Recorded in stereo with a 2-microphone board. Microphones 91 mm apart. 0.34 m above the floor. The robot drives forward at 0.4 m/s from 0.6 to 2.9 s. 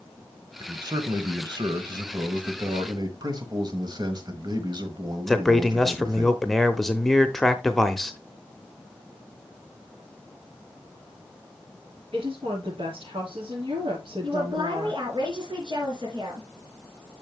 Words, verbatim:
It would certainly be absurd to suppose that there are innate principles in the sense that babies are born with a Separating us from the open air was a mere tract of ice. It is one of the best houses in Europe, said You are blindly, outrageously jealous of him.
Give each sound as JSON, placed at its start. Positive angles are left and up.
{"t": 0.6, "sound": "a man speaking", "side_deg": -50, "distance_m": 1.4}
{"t": 5.3, "sound": "a man speaking", "side_deg": 5, "distance_m": 1.0}
{"t": 12.1, "sound": "a woman speaking", "side_deg": -80, "distance_m": 5.0}
{"t": 14.2, "sound": "a woman speaking", "side_deg": -55, "distance_m": 3.5}